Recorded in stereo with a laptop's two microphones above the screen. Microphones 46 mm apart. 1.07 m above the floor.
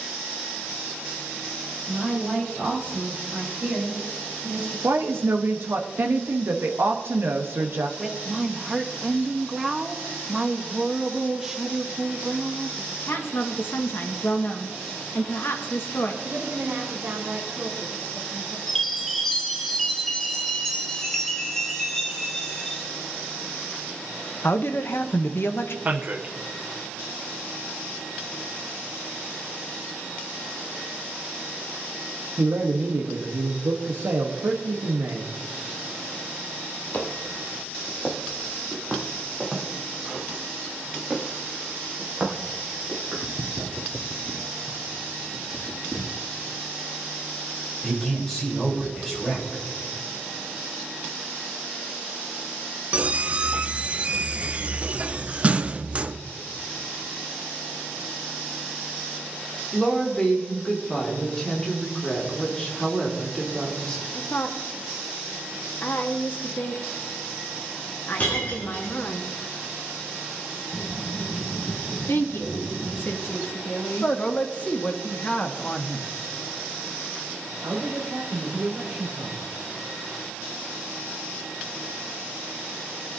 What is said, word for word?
My life also, I fear. Why is nobody taught anything that they ought to know, Sir Jack? With my heart-rending growl, my horrible shudderful growl. Chancellor of the Sunshine is well known, and perhaps this story would have been an act of downright cruelty. How did it happen to be election? Hundred. He learned immediately that he was booked to sail first week in May. They can't see over this wreck. Laura bade him goodbye with tender regret, which, however, did not disappoint. I thought, I used to think, I altered my mind. Thank you, said Sixty Bailey. Margot, let's see what you have on him. How did it happen to the election fund?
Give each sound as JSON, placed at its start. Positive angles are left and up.
{"t": 1.9, "sound": "a woman speaking", "side_deg": -15, "distance_m": 4.5}
{"t": 4.8, "sound": "a woman speaking", "side_deg": -60, "distance_m": 1.2}
{"t": 8.0, "sound": "a woman speaking", "side_deg": -10, "distance_m": 2.0}
{"t": 13.0, "sound": "a woman speaking", "side_deg": 60, "distance_m": 1.7}
{"t": 16.2, "sound": "a woman speaking", "side_deg": -60, "distance_m": 3.0}
{"t": 18.7, "sound": "a chime", "side_deg": 10, "distance_m": 1.5}
{"t": 24.4, "sound": "a man speaking", "side_deg": 60, "distance_m": 0.9}
{"t": 25.9, "sound": "a man speaking", "side_deg": -40, "distance_m": 0.9}
{"t": 32.4, "sound": "a man speaking", "side_deg": -75, "distance_m": 1.3}
{"t": 36.9, "sound": "footsteps", "side_deg": 45, "distance_m": 1.4}
{"t": 43.2, "sound": "footsteps", "side_deg": -50, "distance_m": 2.0}
{"t": 47.8, "sound": "a man speaking", "side_deg": 10, "distance_m": 4.0}
{"t": 52.9, "sound": "a squeak", "side_deg": -30, "distance_m": 0.5}
{"t": 59.7, "sound": "a woman speaking", "side_deg": 20, "distance_m": 2.5}
{"t": 64.1, "sound": "a woman speaking", "side_deg": 50, "distance_m": 1.6}
{"t": 68.2, "sound": "breaking glass", "side_deg": 35, "distance_m": 6.0}
{"t": 70.7, "sound": "breathing", "side_deg": 55, "distance_m": 1.7}
{"t": 72.1, "sound": "a woman speaking", "side_deg": 70, "distance_m": 2.0}
{"t": 74.0, "sound": "a man speaking", "side_deg": 30, "distance_m": 1.8}
{"t": 77.6, "sound": "a man speaking", "side_deg": -50, "distance_m": 3.0}